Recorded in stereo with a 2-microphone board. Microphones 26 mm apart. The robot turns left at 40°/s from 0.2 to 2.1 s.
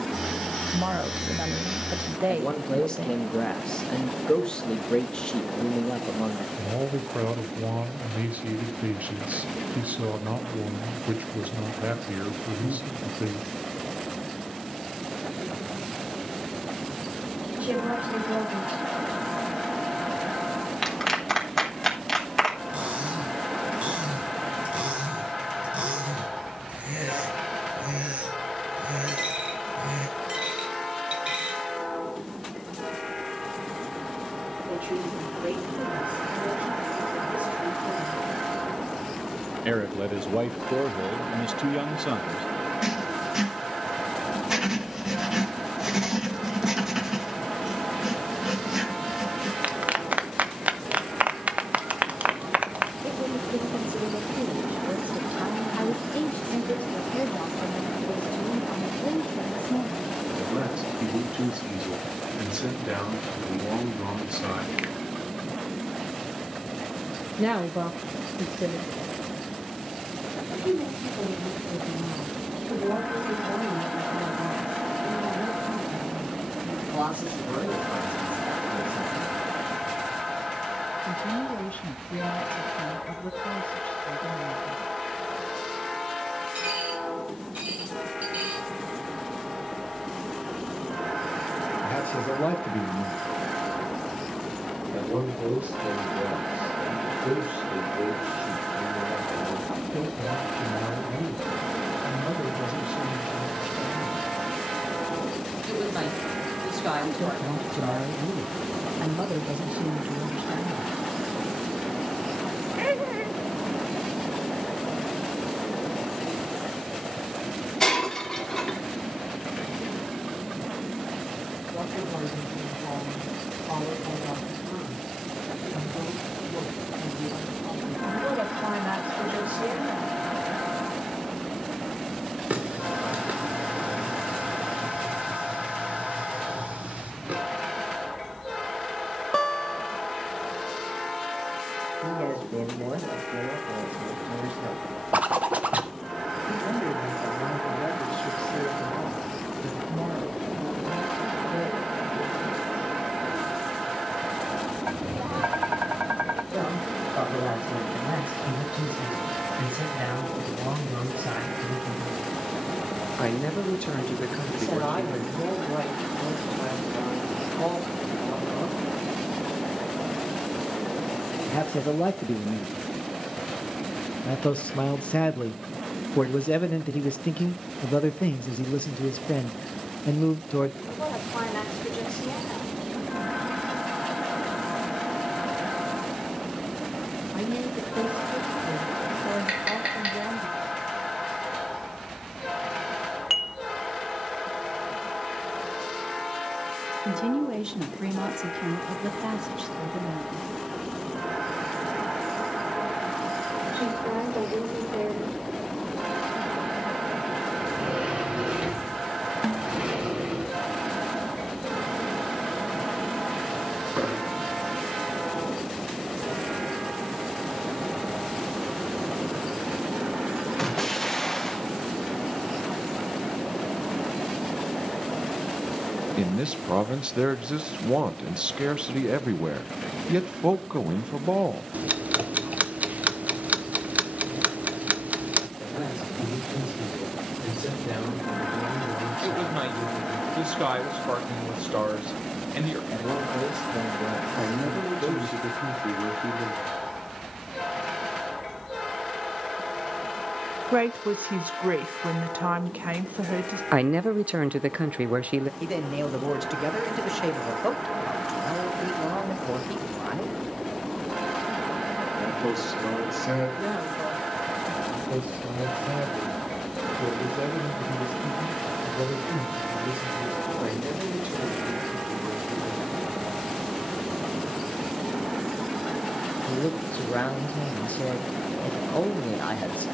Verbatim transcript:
tomorrow to them, but today At one place came grass, and ghostly great sheep looming up among them. And all the crowd of wan, emaciated patients, he saw not one which was not happier for his faith. Eric led his wife Thorhild and his two young sons. It would have been considered a privilege for us to tell how his ancient visit to the hair doctor was doing on the plane train this morning. At last he moved to his easel and sat down with a long-drawn sigh. Now, Buck, he said. What do you want people youngsters to know? The dwarf isn't done making photographs, and you have no time right now. Colossus Bray tries to stuff from the time. Continuation of three-night sixteen of the Sausage Street American. Perhaps he has a life to be remembered. At one place came grass, and ghostly great sheep looming up among them. I don't want tomorrow anyway, and Mother doesn't seem to understand that. It was nice. The sky was dark. I don't want tomorrow anyway, and Mother doesn't seem to understand that. Doctor Barton came crawling, followed by Doctor Bird, and both looked at the unconscious. And what a climax for Josiana. He has been one of General Grant's most generous helpers. He wondered when some wonderful records should seal him off. But tomorrow to them, but today to his saints. Well, thought the lad said, at last he moved to his easel and sat down with a long-drawn sigh to conclude. I never returned to the country said where I he... with no right to fill the child's mind with falsehoods about her uncle. Perhaps he has a life to be remembered. Athos smiled sadly, for it was evident that he was thinking of other things as he listened to his friend and moved toward... And what a climax for Josiana. I knew the place perfectly, for I had often jammed it. Continuation of Fremont's account of the passage through the mountain. She thrived on insincerity. In this province there exists want and scarcity everywhere, yet folk go in for ball. At last he moved to his easel and sat down with a long-drawn sigh. It was night. The sky was sparkling with stars, and the earth... At one place came grass. I never returned to the country where she lived. Great was his grief when the time came for her to... I never returned to the country where she lived. He then nailed the boards together into the shape of a boat about twelve feet long and four feet wide. Athos smiled sad. Now, Buck. Athos smiled sadly, for it was evident that he was thinking of other things as he listened to his... I never returned to the country where she lived. He looked around him and said, if only I had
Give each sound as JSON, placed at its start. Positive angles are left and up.
{"t": 0.7, "sound": "a woman speaking", "azimuth_deg": -50, "distance_m": 0.8}
{"t": 2.3, "sound": "a man speaking", "side_deg": 35, "distance_m": 1.6}
{"t": 6.6, "sound": "a man speaking", "side_deg": -65, "distance_m": 1.2}
{"t": 12.6, "sound": "breathing", "side_deg": -30, "distance_m": 1.3}
{"t": 17.6, "sound": "a woman speaking", "side_deg": -65, "distance_m": 7.5}
{"t": 20.8, "sound": "a clap", "side_deg": 10, "distance_m": 4.0}
{"t": 22.7, "sound": "cutlery clinking", "side_deg": -60, "distance_m": 5.0}
{"t": 29.1, "sound": "a dropped coin", "side_deg": -40, "distance_m": 5.0}
{"t": 34.7, "sound": "a woman speaking", "side_deg": -65, "distance_m": 7.0}
{"t": 39.6, "sound": "a man speaking", "side_deg": -25, "distance_m": 0.5}
{"t": 42.8, "sound": "writing", "side_deg": -15, "distance_m": 1.5}
{"t": 49.6, "sound": "a clap", "side_deg": -70, "distance_m": 1.1}
{"t": 53.0, "sound": "a woman speaking", "side_deg": -85, "distance_m": 2.5}
{"t": 55.8, "sound": "a woman speaking", "side_deg": 80, "distance_m": 0.7}
{"t": 60.4, "sound": "a man speaking", "side_deg": -40, "distance_m": 3.5}
{"t": 64.8, "sound": "a finger snap", "side_deg": -85, "distance_m": 0.7}
{"t": 67.4, "sound": "a woman speaking", "side_deg": -25, "distance_m": 1.0}
{"t": 70.5, "sound": "a woman speaking", "side_deg": -85, "distance_m": 5.0}
{"t": 76.6, "sound": "a man speaking", "side_deg": -85, "distance_m": 8.5}
{"t": 81.1, "sound": "a woman speaking", "side_deg": 60, "distance_m": 1.2}
{"t": 86.5, "sound": "a dropped coin", "side_deg": -80, "distance_m": 8.0}
{"t": 91.8, "sound": "a man speaking", "side_deg": 75, "distance_m": 1.9}
{"t": 94.9, "sound": "a man speaking", "side_deg": -70, "distance_m": 7.5}
{"t": 99.7, "sound": "a man speaking", "side_deg": -40, "distance_m": 2.0}
{"t": 105.7, "sound": "a man speaking", "side_deg": -20, "distance_m": 3.5}
{"t": 107.0, "sound": "a man speaking", "side_deg": -60, "distance_m": 0.9}
{"t": 112.8, "sound": "laughter", "side_deg": -40, "distance_m": 0.9}
{"t": 117.8, "sound": "breaking glass", "side_deg": 20, "distance_m": 2.0}
{"t": 121.7, "sound": "a woman speaking", "side_deg": -85, "distance_m": 6.0}
{"t": 128.0, "sound": "a woman speaking", "side_deg": -80, "distance_m": 6.0}
{"t": 132.5, "sound": "a running tap", "side_deg": -75, "distance_m": 3.0}
{"t": 139.3, "sound": "a guitar", "side_deg": 20, "distance_m": 1.2}
{"t": 142.0, "sound": "a man speaking", "side_deg": -75, "distance_m": 1.8}
{"t": 145.1, "sound": "a zipper", "side_deg": -60, "distance_m": 1.0}
{"t": 146.5, "sound": "a man speaking", "side_deg": 35, "distance_m": 2.5}
{"t": 149.9, "sound": "a woman speaking", "side_deg": -65, "distance_m": 3.5}
{"t": 154.9, "sound": "tapping", "side_deg": -65, "distance_m": 0.7}
{"t": 156.5, "sound": "a man speaking", "side_deg": -45, "distance_m": 6.5}
{"t": 157.9, "sound": "a man speaking", "side_deg": -75, "distance_m": 8.5}
{"t": 163.2, "sound": "a man speaking", "side_deg": 50, "distance_m": 1.8}
{"t": 164.5, "sound": "a man speaking", "side_deg": 0, "distance_m": 3.0}
{"t": 171.5, "sound": "a man speaking", "side_deg": 65, "distance_m": 0.9}
{"t": 174.2, "sound": "a man speaking", "side_deg": 55, "distance_m": 0.8}
{"t": 180.8, "sound": "a woman speaking", "side_deg": 35, "distance_m": 4.0}
{"t": 187.3, "sound": "a woman speaking", "side_deg": -65, "distance_m": 2.0}
{"t": 189.5, "sound": "tapping", "side_deg": -55, "distance_m": 5.5}
{"t": 193.3, "sound": "dishes clattering", "side_deg": -15, "distance_m": 0.6}
{"t": 197.1, "sound": "a woman speaking", "side_deg": -25, "distance_m": 0.9}
{"t": 203.7, "sound": "a woman speaking", "side_deg": -70, "distance_m": 7.5}
{"t": 207.6, "sound": "a sliding door", "side_deg": -40, "distance_m": 4.0}
{"t": 209.4, "sound": "a snare drum", "side_deg": -10, "distance_m": 0.5}
{"t": 214.0, "sound": "a dropped coin", "side_deg": -70, "distance_m": 6.5}
{"t": 220.6, "sound": "an explosion", "side_deg": 15, "distance_m": 0.8}
{"t": 226.2, "sound": "a man speaking", "side_deg": -40, "distance_m": 0.7}
{"t": 231.7, "sound": "ticking", "side_deg": -75, "distance_m": 0.6}
{"t": 235.6, "sound": "a man speaking", "side_deg": -45, "distance_m": 6.0}
{"t": 239.2, "sound": "a man speaking", "side_deg": -45, "distance_m": 1.6}
{"t": 242.9, "sound": "a man speaking", "side_deg": -30, "distance_m": 1.4}
{"t": 244.3, "sound": "a man speaking", "side_deg": -45, "distance_m": 2.5}
{"t": 250.7, "sound": "a woman speaking", "side_deg": -85, "distance_m": 1.0}
{"t": 253.7, "sound": "a man speaking", "side_deg": -60, "distance_m": 0.5}
{"t": 255.6, "sound": "a man speaking", "side_deg": -10, "distance_m": 1.3}
{"t": 262.2, "sound": "a man speaking", "side_deg": -5, "distance_m": 2.5}
{"t": 263.6, "sound": "a woman speaking", "side_deg": -20, "distance_m": 1.6}
{"t": 264.9, "sound": "a man speaking", "side_deg": -85, "distance_m": 7.0}
{"t": 270.6, "sound": "a man speaking", "side_deg": -65, "distance_m": 6.0}
{"t": 276.5, "sound": "a man speaking", "side_deg": 70, "distance_m": 1.4}